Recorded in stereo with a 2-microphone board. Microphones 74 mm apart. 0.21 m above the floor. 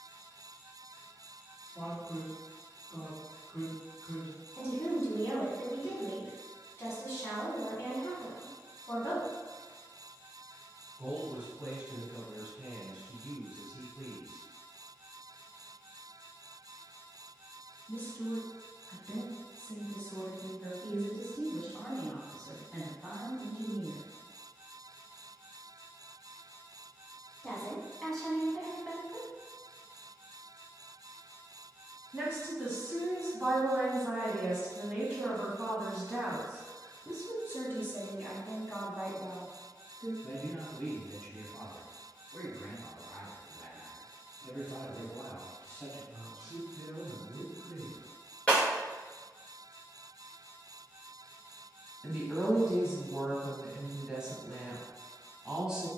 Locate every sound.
1.8 s a woman speaking: 25° left (ahead or behind), 1.5 m
4.6 s a woman speaking: 40° left (ahead or behind), 1.6 m
11.0 s a man speaking: 15° right (ahead or behind), 1.0 m
17.9 s a woman speaking: 25° left (ahead or behind), 1.1 m
20.8 s a woman speaking: 10° left (ahead or behind), 1.1 m
27.4 s a woman speaking: 5° left (ahead or behind), 1.3 m
32.1 s a woman speaking: 5° right (ahead or behind), 1.2 m
37.5 s a woman speaking: 35° left (ahead or behind), 1.2 m
40.2 s a man speaking: 20° left (ahead or behind), 1.2 m
46.1 s a man speaking: 5° right (ahead or behind), 1.3 m
48.5 s breaking glass: 20° left (ahead or behind), 2.0 m
52.0 s a woman speaking: 10° right (ahead or behind), 1.0 m